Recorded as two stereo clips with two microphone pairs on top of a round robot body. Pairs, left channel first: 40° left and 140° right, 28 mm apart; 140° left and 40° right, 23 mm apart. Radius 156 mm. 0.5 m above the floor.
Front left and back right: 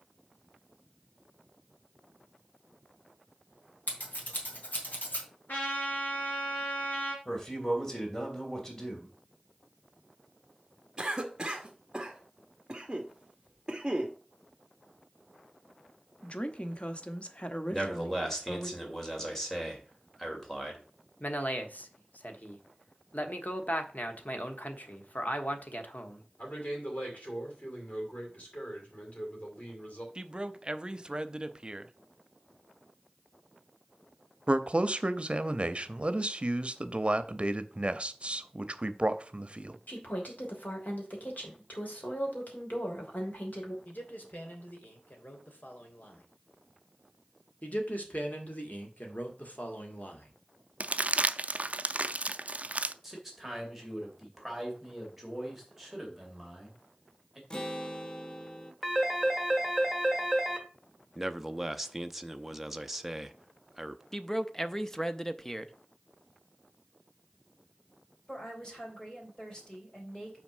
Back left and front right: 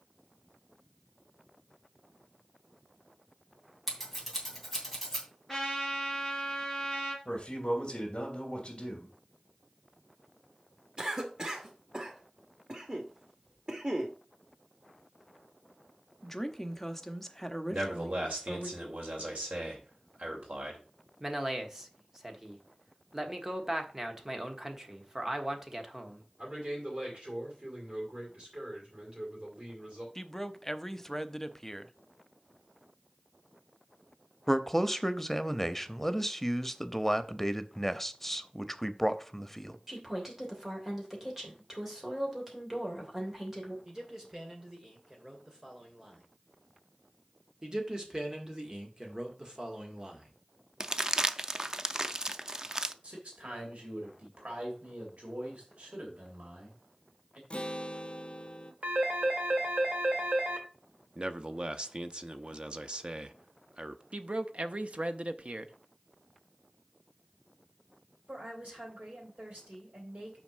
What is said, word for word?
For a few moments, he did not know what to do. Drinking customs had originally... Nevertheless, the incident was as I say, I replied. Menelaus, said he, let me go back now to my own country, for I want to get home. I regained the lake shore, feeling no great discouragement over the lean result. He broke every thread that appeared. For a closer examination, let us use the dilapidated nests which we brought from the field. She pointed to the far end of the kitchen, to a soiled-looking door of unpainted wood. He dipped his pen into the ink and wrote the following line. He dipped his pen into the ink and wrote the following line. Six times you would have deprived me of joys that should have been mine. Nevertheless, the incident was as I say. I rep- he broke every thread that appeared. For I was hungry and thirsty and naked.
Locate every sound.
3.9 s scissors: 55° left, 3 m
5.5 s a trumpet: 55° left, 3 m
7.2 s a man speaking: 100° left, 2.5 m
11.0 s a cough: 80° right, 1.6 m
16.2 s a woman speaking: 80° left, 1.3 m
17.7 s a man speaking: 40° right, 3 m
21.2 s a man speaking: 45° left, 1.4 m
26.4 s a man speaking: 10° left, 3 m
30.1 s a man speaking: straight behind, 1.0 m
34.5 s a man speaking: 165° right, 0.9 m
39.9 s a woman speaking: 40° left, 3 m
43.9 s a man speaking: 30° left, 2.5 m
47.6 s a man speaking: 30° left, 2.5 m
50.8 s crumpling: 105° right, 0.5 m
53.0 s a man speaking: 55° right, 2.5 m
57.5 s a guitar: 105° left, 0.6 m
58.8 s a phone ringing: 55° right, 1.3 m
61.1 s a man speaking: 70° right, 0.9 m
64.1 s a man speaking: 35° right, 0.9 m
68.3 s a woman speaking: 20° right, 4 m